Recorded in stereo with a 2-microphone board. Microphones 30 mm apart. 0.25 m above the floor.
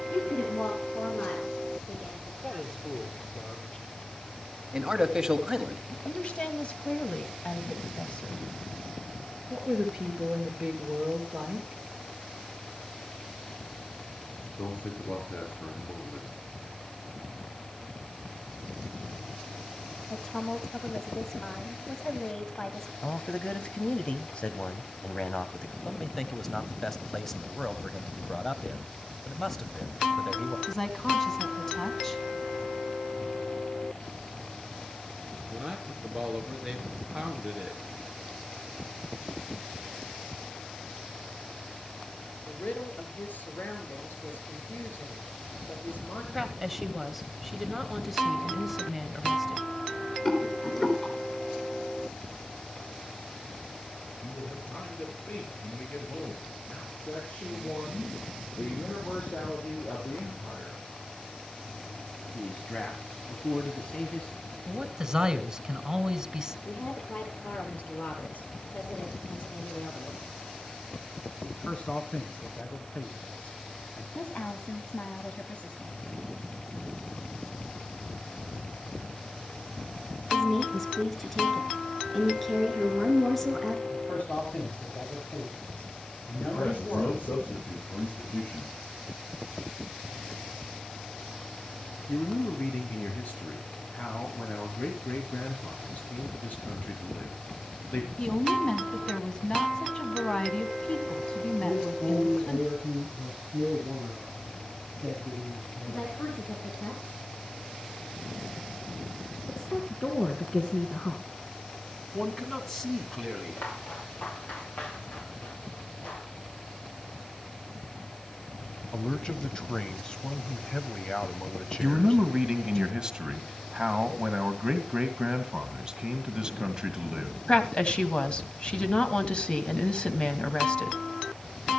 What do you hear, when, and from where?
0.1 s a woman speaking: 60° left (ahead or behind), 3 m; by 2.3 s 55° left (ahead or behind), 4 m
2.4 s a man speaking: 15° left (ahead or behind), 8 m
4.7 s a man speaking: 25° right (ahead or behind), 1.6 m
6.0 s a woman speaking: 35° left (ahead or behind), 1.7 m
9.5 s a woman speaking: 15° right (ahead or behind), 4.5 m
14.6 s a man speaking: 60° left (ahead or behind), 4.5 m
20.1 s a woman speaking: 20° left (ahead or behind), 1.3 m
23.0 s a man speaking: 35° left (ahead or behind), 1.2 m
25.9 s a man speaking: 10° left (ahead or behind), 1.1 m
30.7 s a woman speaking: 10° left (ahead or behind), 2 m
35.5 s a man speaking: centre (ahead or behind), 3.5 m
42.5 s a woman speaking: 75° left (ahead or behind), 5 m
46.3 s a woman speaking: 5° right (ahead or behind), 1.3 m
50.2 s a rattle: 20° left (ahead or behind), 4.5 m
54.2 s a man speaking: 45° left (ahead or behind), 4.5 m
57.0 s a man speaking: 45° left (ahead or behind), 5.5 m
62.3 s a man speaking: 35° left (ahead or behind), 2 m
64.7 s a man speaking: 20° right (ahead or behind), 1.9 m
66.7 s a woman speaking: 60° left (ahead or behind), 5.5 m
71.5 s a man speaking: 40° left (ahead or behind), 2 m
74.2 s a woman speaking: 40° left (ahead or behind), 1.2 m
80.3 s a woman speaking: 10° left (ahead or behind), 3 m
83.9 s a man speaking: 45° left (ahead or behind), 7.5 m
86.4 s a man speaking: 80° left, 7 m
92.1 s a man speaking: 60° left (ahead or behind), 3.5 m
98.2 s a woman speaking: 25° left (ahead or behind), 2 m
101.6 s a man speaking: 15° left (ahead or behind), 7.5 m
105.9 s a woman speaking: 55° left (ahead or behind), 4 m
109.5 s a woman speaking: 30° left (ahead or behind), 2.5 m
112.1 s a man speaking: 10° left (ahead or behind), 2.5 m
113.6 s footsteps: 65° left (ahead or behind), 9 m; by 116.3 s 60° left (ahead or behind), 7 m
118.9 s a man speaking: 25° left (ahead or behind), 1.1 m
121.8 s a man speaking: 25° right (ahead or behind), 1.7 m
127.5 s a woman speaking: 35° left (ahead or behind), 1.6 m